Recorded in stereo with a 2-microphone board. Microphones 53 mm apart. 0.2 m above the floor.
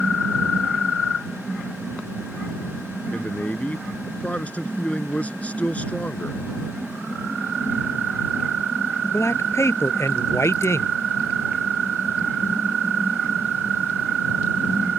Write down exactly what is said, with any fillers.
In the Navy, the Protestant feeling was still stronger. Black paper and white ink.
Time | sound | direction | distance
3.1 | a man speaking | 25° left (ahead or behind) | ?
9.1 | a man speaking | 60° left (ahead or behind) | ?